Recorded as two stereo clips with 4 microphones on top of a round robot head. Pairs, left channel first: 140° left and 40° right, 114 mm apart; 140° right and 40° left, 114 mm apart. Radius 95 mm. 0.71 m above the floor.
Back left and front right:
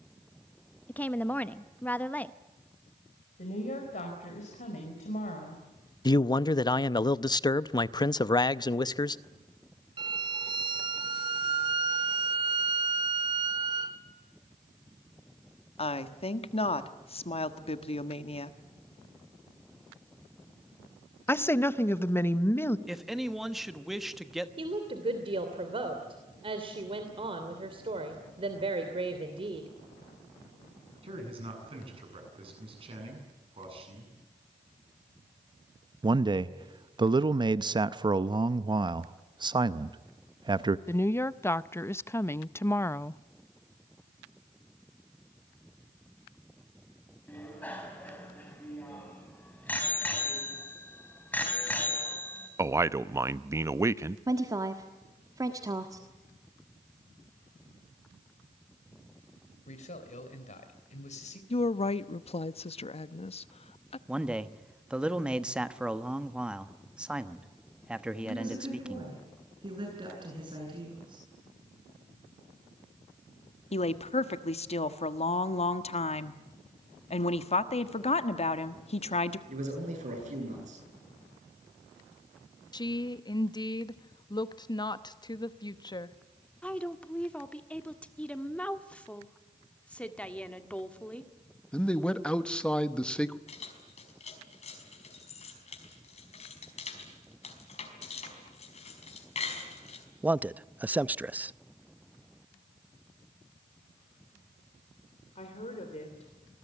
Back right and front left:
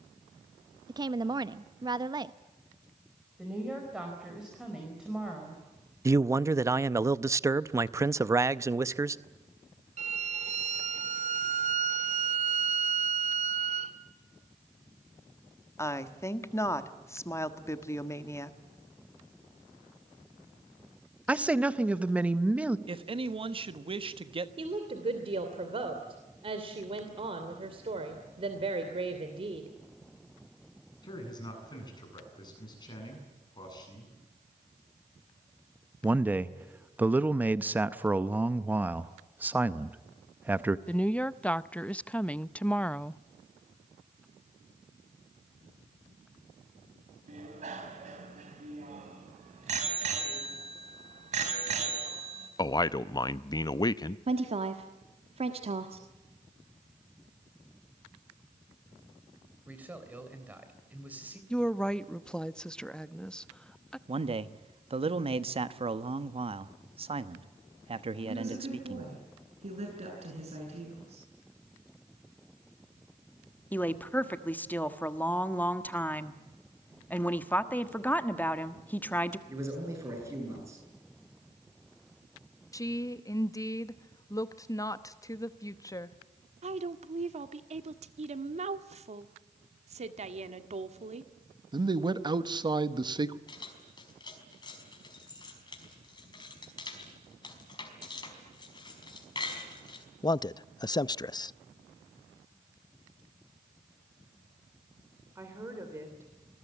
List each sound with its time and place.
0.9 s a woman speaking: 70° left, 0.8 m
3.4 s a woman speaking: 125° left, 5 m
6.0 s a man speaking: 100° left, 0.7 m
10.0 s a violin: 10° left, 0.8 m
15.8 s a woman speaking: 160° left, 1.7 m
21.3 s a woman speaking: 105° left, 1.1 m
22.9 s a man speaking: 45° left, 1.4 m
24.6 s a woman speaking: straight ahead, 2.5 m
31.0 s a man speaking: 85° right, 9 m
36.0 s a man speaking: 25° right, 0.8 m
40.9 s a woman speaking: 165° left, 0.6 m
47.3 s a bicycle bell: 60° left, 4 m
52.6 s a man speaking: 100° right, 0.7 m
54.3 s a woman speaking: 15° left, 1.4 m
59.7 s a man speaking: 120° left, 3.5 m
61.5 s a woman speaking: 140° left, 0.7 m
64.1 s a man speaking: 40° left, 1.3 m
68.2 s a woman speaking: 10° left, 8.5 m
73.7 s a woman speaking: 150° left, 1.4 m
79.5 s a man speaking: 25° right, 9 m
82.7 s a woman speaking: 175° left, 1.2 m
86.6 s a woman speaking: 60° left, 1.6 m
91.7 s a man speaking: 60° left, 1.2 m
93.5 s keys jangling: 170° left, 5 m
100.2 s a man speaking: 110° right, 0.5 m
105.3 s a woman speaking: 110° left, 3.5 m